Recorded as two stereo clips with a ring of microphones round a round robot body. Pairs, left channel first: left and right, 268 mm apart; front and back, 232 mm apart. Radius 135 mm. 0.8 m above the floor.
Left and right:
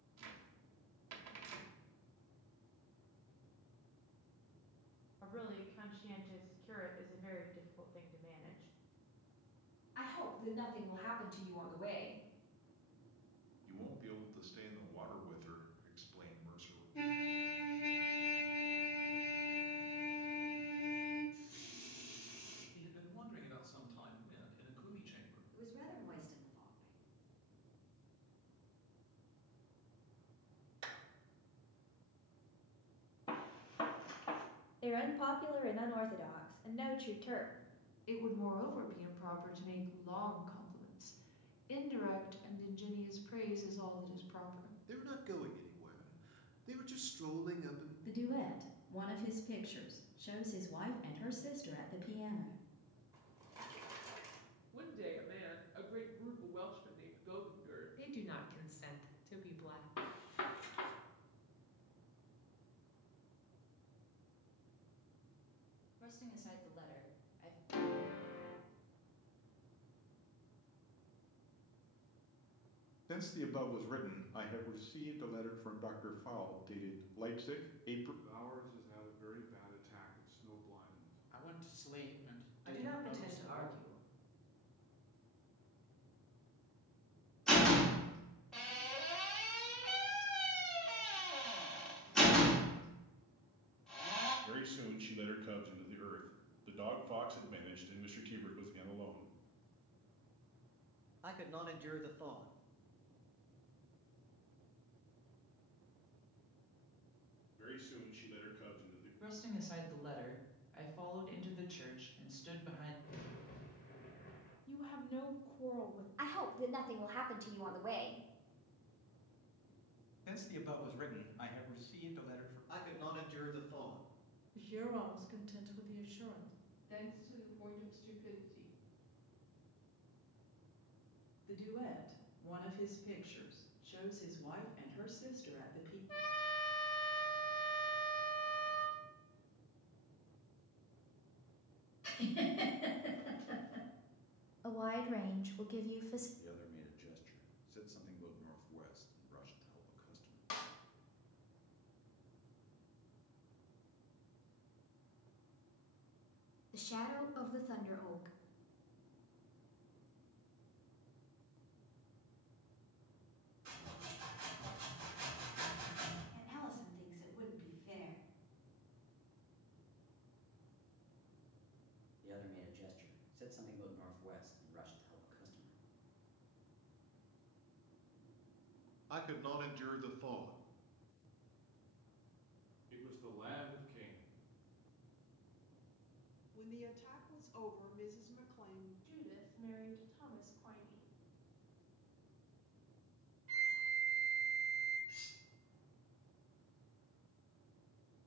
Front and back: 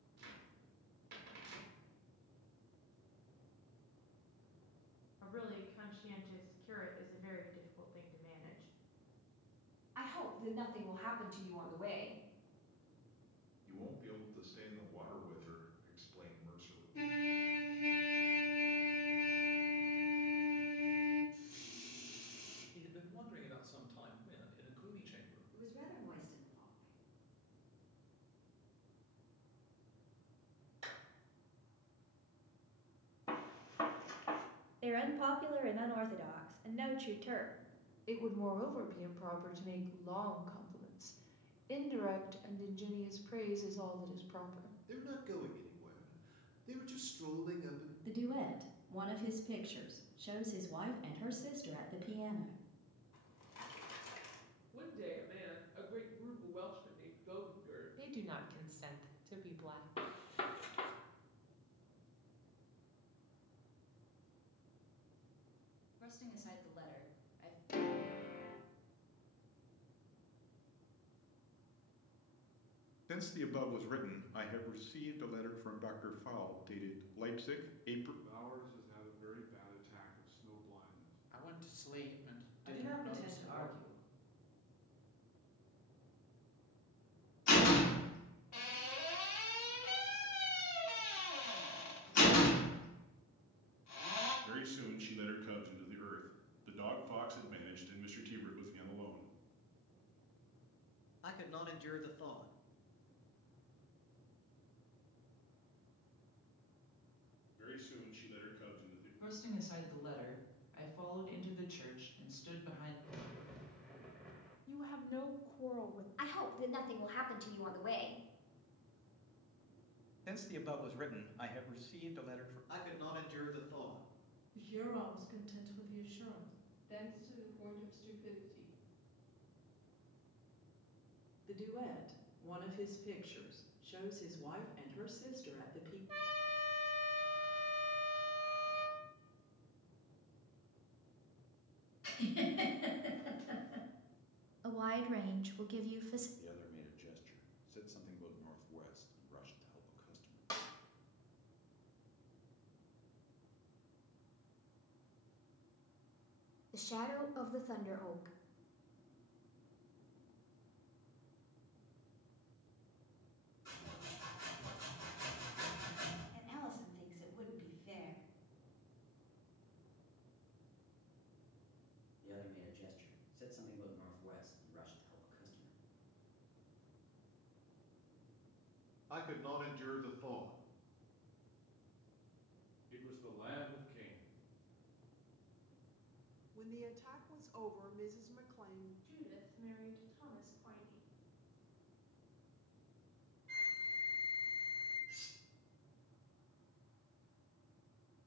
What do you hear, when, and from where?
0.2 s a cupboard door: 125° right, 0.7 m
5.2 s a woman speaking: 5° left, 0.7 m
9.9 s a woman speaking: 105° left, 1.0 m
13.7 s a man speaking: 100° right, 0.9 m
16.9 s a trumpet: 15° left, 1.8 m
21.3 s a running tap: 15° left, 1.9 m
22.7 s a man speaking: 70° left, 2.5 m
25.5 s a woman speaking: 65° right, 1.5 m
30.8 s a clap: 110° right, 2 m
33.3 s a gunshot: 45° left, 0.6 m
34.8 s a woman speaking: 150° left, 0.6 m
38.1 s a woman speaking: 75° left, 0.9 m
44.9 s a man speaking: 130° right, 0.6 m
48.0 s a woman speaking: 125° left, 0.8 m
53.1 s a drawer: 15° right, 0.8 m
54.7 s a woman speaking: 125° right, 0.6 m
58.0 s a woman speaking: 120° left, 0.7 m
60.0 s a gunshot: 65° left, 0.7 m
66.0 s a woman speaking: 35° left, 1.1 m
67.7 s a piano: 55° left, 0.5 m
73.1 s a man speaking: 20° left, 0.6 m
78.2 s a man speaking: 150° right, 0.6 m
81.3 s a man speaking: 40° left, 0.8 m
82.7 s a man speaking: 130° right, 1.2 m
87.5 s a door slam: straight ahead, 1.2 m
94.5 s a man speaking: 160° right, 0.7 m
101.2 s a man speaking: 10° right, 0.5 m
107.6 s a man speaking: 25° left, 1.8 m
109.2 s a woman speaking: straight ahead, 1.5 m
113.0 s a crack: 85° left, 0.9 m
114.7 s a woman speaking: 50° left, 0.5 m
116.2 s a woman speaking: 15° right, 0.7 m
120.3 s a man speaking: 90° left, 0.9 m
122.7 s a man speaking: 35° left, 1.4 m
124.5 s a woman speaking: 135° right, 1.0 m
126.9 s a woman speaking: 60° left, 1.8 m
131.5 s a woman speaking: 70° left, 2.5 m
136.1 s a trumpet: 145° left, 0.8 m
142.0 s a giggle: 25° left, 2.0 m
144.6 s a woman speaking: 170° left, 0.6 m
146.4 s a man speaking: 50° left, 0.7 m
150.5 s a snare drum: 75° left, 0.9 m
156.7 s a woman speaking: 75° left, 0.7 m
163.7 s sawing: 75° right, 1.7 m
166.3 s a woman speaking: 65° left, 1.9 m
172.2 s a man speaking: 50° right, 1.3 m
179.1 s a man speaking: 100° right, 0.6 m
182.9 s a man speaking: 120° right, 1.3 m
186.5 s a woman speaking: 120° left, 0.5 m
189.0 s a woman speaking: 90° right, 2 m
193.5 s a flute: 130° right, 1.9 m
195.1 s cutlery clinking: 55° left, 2 m